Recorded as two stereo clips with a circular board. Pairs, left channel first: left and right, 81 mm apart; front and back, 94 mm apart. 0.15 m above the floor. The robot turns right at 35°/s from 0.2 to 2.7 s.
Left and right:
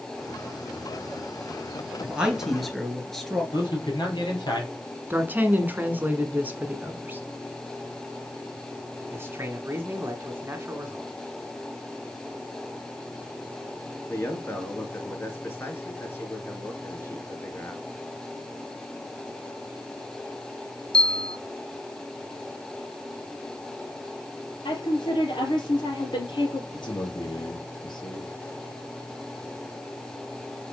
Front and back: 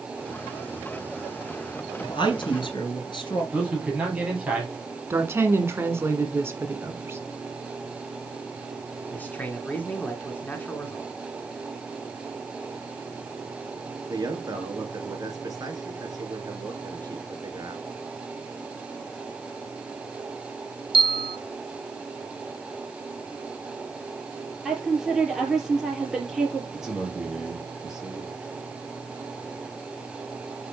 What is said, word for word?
I tease her with straw. Those who could not get inside. D'Artagnan translated this for the others. This train of reasoning led to its natural result. The young fellow looked at, well, that's precisely, that's what we're going to look at to figure out. I've considered ever since I have been capable. It's about the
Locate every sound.
2.0 s a man speaking: 20° right, 2.5 m; by 3.4 s 5° left, 2.5 m
3.5 s a man speaking: 105° left, 4.5 m
5.1 s a woman speaking: 140° right, 1.4 m
9.1 s a man speaking: 55° right, 1.8 m
14.1 s a man speaking: 145° left, 2.5 m
20.9 s a bell: 170° left, 0.5 m
24.6 s a woman speaking: 95° left, 3.5 m
26.7 s a man speaking: 95° left, 3.5 m